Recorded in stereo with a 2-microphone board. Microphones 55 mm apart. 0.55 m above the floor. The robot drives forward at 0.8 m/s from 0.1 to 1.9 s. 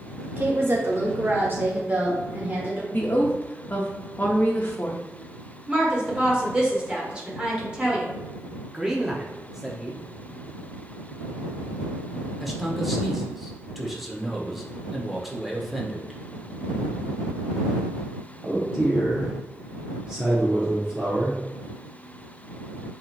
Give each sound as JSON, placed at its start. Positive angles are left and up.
{"t": 0.4, "sound": "a woman speaking", "side_deg": -40, "distance_m": 1.0}
{"t": 2.9, "sound": "a woman speaking", "side_deg": 35, "distance_m": 0.8}
{"t": 5.7, "sound": "a woman speaking", "side_deg": -20, "distance_m": 1.9}
{"t": 8.7, "sound": "a man speaking", "side_deg": -10, "distance_m": 0.6}
{"t": 12.4, "sound": "a man speaking", "side_deg": 0, "distance_m": 1.1}
{"t": 18.4, "sound": "a man speaking", "side_deg": -10, "distance_m": 1.0}